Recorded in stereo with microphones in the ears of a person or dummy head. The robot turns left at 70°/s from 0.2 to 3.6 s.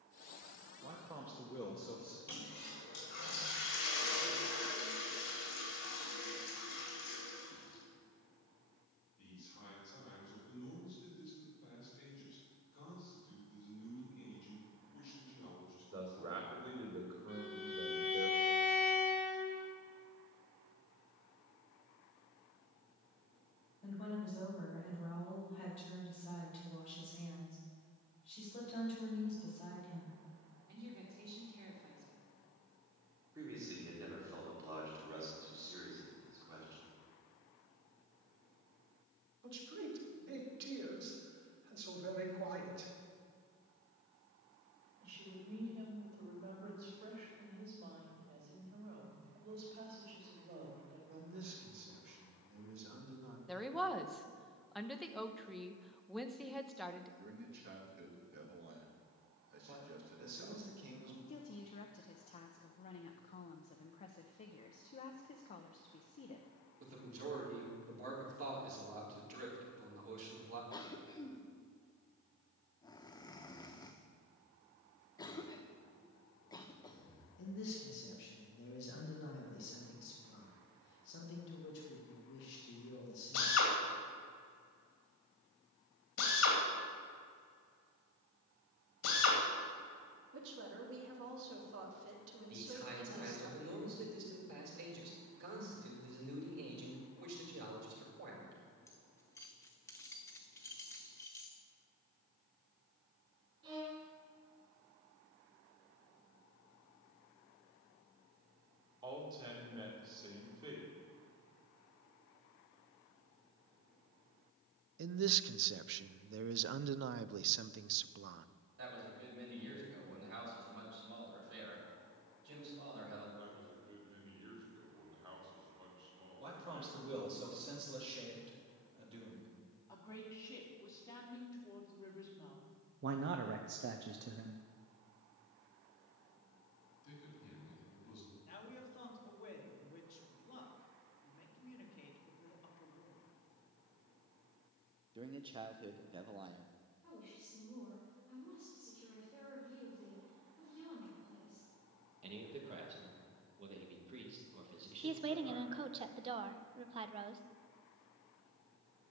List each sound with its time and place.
0.8 s a man speaking: 140° right, 1.1 m; by 2.2 s 125° left, 1.1 m
2.3 s a toilet flushing: 170° left, 4 m; by 7.8 s 75° left, 4 m
9.2 s a man speaking: 50° left (ahead or behind), 5 m
15.9 s a man speaking: 50° right (ahead or behind), 3 m
17.3 s a violin: 50° left (ahead or behind), 5.5 m
23.8 s a woman speaking: 35° left (ahead or behind), 5.5 m
30.7 s a woman speaking: 45° right (ahead or behind), 3 m
33.4 s a man speaking: 20° right (ahead or behind), 4 m
39.4 s a man speaking: 60° right (ahead or behind), 4 m
45.0 s a woman speaking: 45° right (ahead or behind), 3.5 m
51.1 s a man speaking: 70° right (ahead or behind), 2.5 m
53.5 s a woman speaking: centre (ahead or behind), 1.0 m
57.2 s a man speaking: 50° right (ahead or behind), 1.9 m
59.7 s a man speaking: 55° right (ahead or behind), 4 m
61.3 s a woman speaking: 45° left (ahead or behind), 0.7 m
66.8 s a man speaking: 45° right (ahead or behind), 4.5 m
70.7 s a cough: 20° left (ahead or behind), 1.1 m
77.4 s a man speaking: 65° left (ahead or behind), 2.0 m
83.3 s a drill: 90° left, 2.5 m
90.3 s a woman speaking: 70° right (ahead or behind), 3 m
92.5 s a man speaking: 60° right (ahead or behind), 5.5 m
98.9 s keys jangling: 15° left (ahead or behind), 0.9 m
103.6 s a violin: 25° right (ahead or behind), 4.5 m
109.0 s a man speaking: 25° right (ahead or behind), 3.5 m
115.0 s a man speaking: 60° right (ahead or behind), 0.5 m
118.8 s a man speaking: 65° right (ahead or behind), 5 m
123.4 s a man speaking: 30° right (ahead or behind), 4.5 m
126.4 s a man speaking: 35° right (ahead or behind), 3.5 m
129.9 s a woman speaking: 15° left (ahead or behind), 2.5 m
133.0 s a man speaking: 55° right (ahead or behind), 0.6 m
137.0 s a man speaking: 75° left (ahead or behind), 4.5 m
138.4 s a man speaking: 45° left (ahead or behind), 2.5 m
145.2 s a man speaking: 25° right (ahead or behind), 0.7 m
147.0 s a woman speaking: 10° left (ahead or behind), 4 m
152.2 s a man speaking: 35° right (ahead or behind), 1.7 m
155.0 s a woman speaking: 30° right (ahead or behind), 0.7 m